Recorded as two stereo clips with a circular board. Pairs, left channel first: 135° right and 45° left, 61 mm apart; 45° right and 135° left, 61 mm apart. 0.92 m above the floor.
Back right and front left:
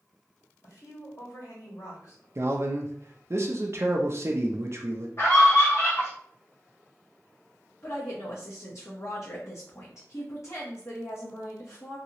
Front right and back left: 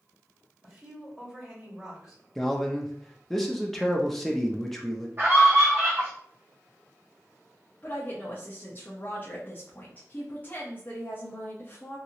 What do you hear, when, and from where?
0.6 s a woman speaking: 145° right, 1.9 m
2.4 s a man speaking: 40° left, 0.6 m
5.2 s a scream: 175° right, 0.7 m
7.8 s a woman speaking: 105° right, 0.8 m